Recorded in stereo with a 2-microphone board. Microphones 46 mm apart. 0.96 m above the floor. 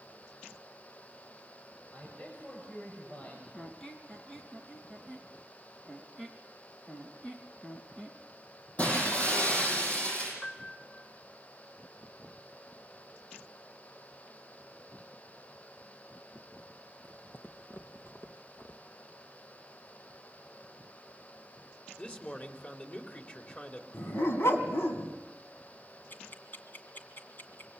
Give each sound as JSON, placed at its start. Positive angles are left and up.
{"t": 1.9, "sound": "a man speaking", "side_deg": 30, "distance_m": 6.5}
{"t": 3.5, "sound": "a squeak", "side_deg": 20, "distance_m": 2.5}
{"t": 8.8, "sound": "breaking glass", "side_deg": 35, "distance_m": 10.0}
{"t": 10.4, "sound": "a piano", "side_deg": 40, "distance_m": 5.0}
{"t": 17.0, "sound": "footsteps", "side_deg": 50, "distance_m": 2.0}
{"t": 22.0, "sound": "a man speaking", "side_deg": 30, "distance_m": 2.5}
{"t": 23.9, "sound": "a dog barking", "side_deg": 75, "distance_m": 3.0}
{"t": 26.1, "sound": "ticking", "side_deg": 45, "distance_m": 2.0}